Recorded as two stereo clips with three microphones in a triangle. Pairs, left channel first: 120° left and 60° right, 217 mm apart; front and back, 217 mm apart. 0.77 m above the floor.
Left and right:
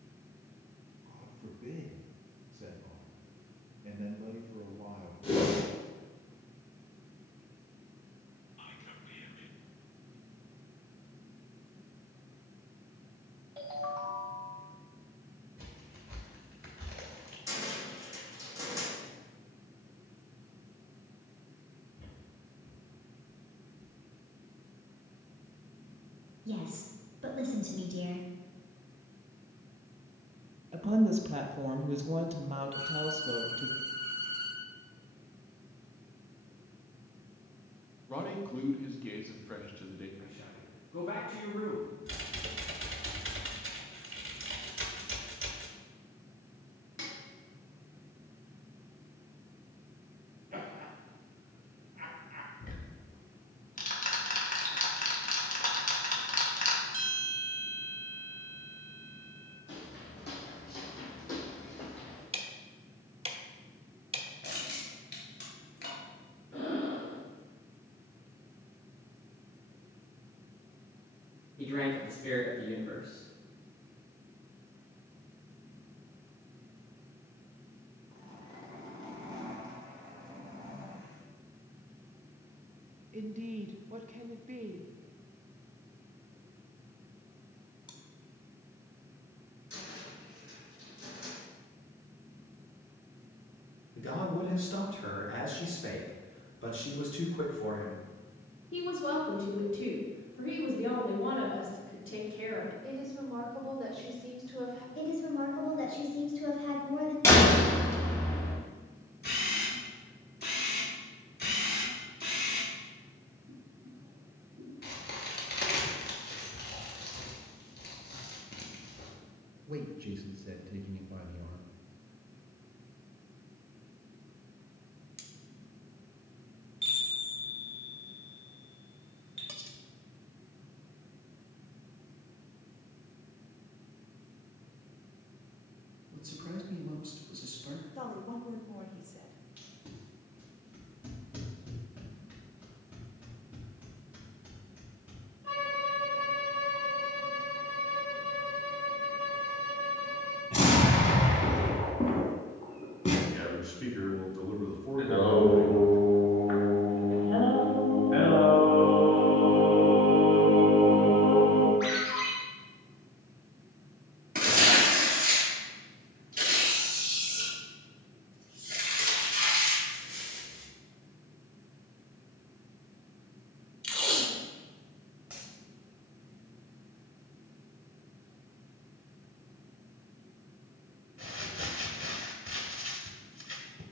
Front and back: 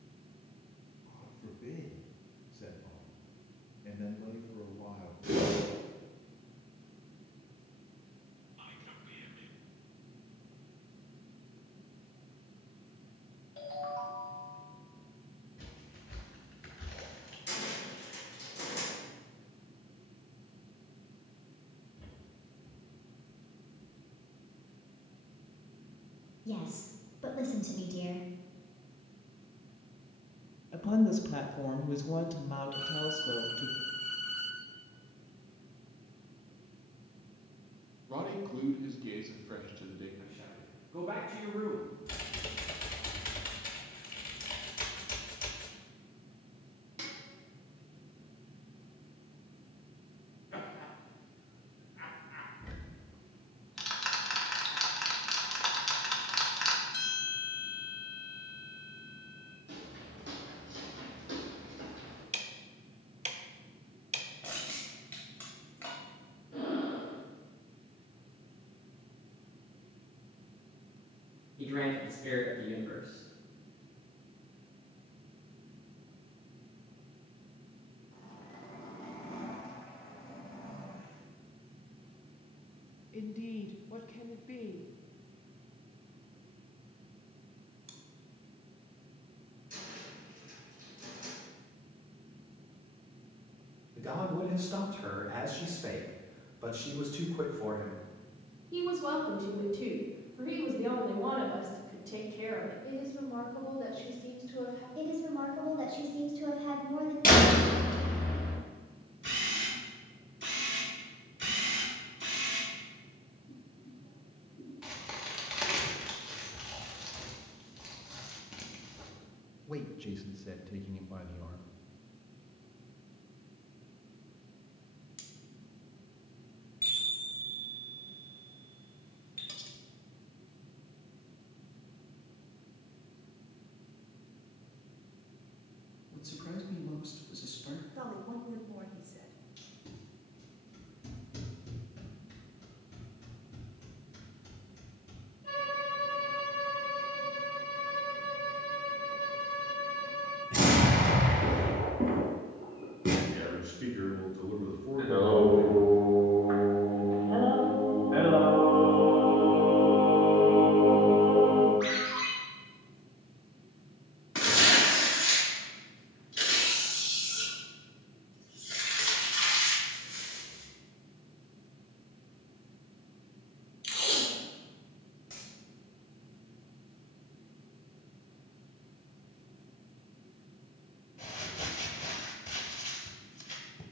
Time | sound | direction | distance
1.1 | a man speaking | 15° right | 0.8 m
5.2 | a whoosh | straight behind | 1.4 m
8.6 | whispering | 150° left | 0.6 m
13.6 | a ringtone | 10° left | 2.5 m
15.6 | a crack | 15° right | 2.5 m
17.5 | a cupboard door | 15° left | 1.4 m
22.0 | footsteps | 60° left | 2.5 m
26.4 | a woman speaking | 50° right | 1.0 m
30.7 | a woman speaking | 25° right | 0.6 m
32.7 | a violin | 45° left | 2.5 m
38.1 | a man speaking | 175° right | 0.7 m
40.2 | a man speaking | 125° left | 0.9 m
42.1 | typing on a keyboard | 50° right | 0.9 m
47.0 | a snare drum | 125° left | 1.9 m
50.5 | laughter | 10° right | 1.2 m
52.6 | ticking | 90° left | 1.0 m
56.9 | a bell | 40° right | 0.9 m
59.7 | footsteps | 150° left | 2.5 m
62.3 | ticking | 120° right | 0.6 m
64.4 | crushing | 80° left | 1.6 m
66.5 | breathing | 40° left | 2 m
71.6 | a man speaking | 165° left | 2.5 m
78.1 | a zipper | 10° left | 2.0 m
83.1 | a woman speaking | 30° right | 0.6 m
87.9 | chewing | 175° right | 0.8 m
89.7 | a cupboard door | 130° left | 2.5 m
94.0 | a man speaking | 105° left | 1.7 m
98.7 | a woman speaking | 110° left | 2 m
102.8 | a woman speaking | 30° left | 3 m
105.0 | a woman speaking | 115° left | 1.9 m
107.2 | a door slam | 45° left | 1.1 m
109.2 | a camera shutter | 160° left | 1.8 m
113.5 | boiling | 5° right | 1.7 m
114.8 | a crack | 95° left | 1.1 m
119.7 | a man speaking | 90° right | 0.8 m
125.2 | cutlery clinking | 20° right | 0.7 m
126.8 | a chime | 140° left | 1.9 m
129.5 | cutlery clinking | 20° left | 0.7 m
136.1 | a man speaking | 25° right | 1.4 m
137.9 | a woman speaking | 165° left | 0.8 m
139.6 | tape being pulled | 20° left | 1.9 m
145.4 | a violin | 135° left | 3 m
150.5 | an explosion | 170° left | 1.1 m
153.3 | a man speaking | 170° right | 1.7 m
155.0 | singing | 110° left | 1.3 m
161.8 | a ringtone | 155° left | 3 m
164.3 | tearing paper | 10° right | 1.6 m
169.9 | an explosion | 165° left | 3 m
173.8 | tape being pulled | 35° left | 1.0 m
175.3 | a dropped coin | 25° left | 1.4 m
181.2 | crumpling | 55° right | 0.9 m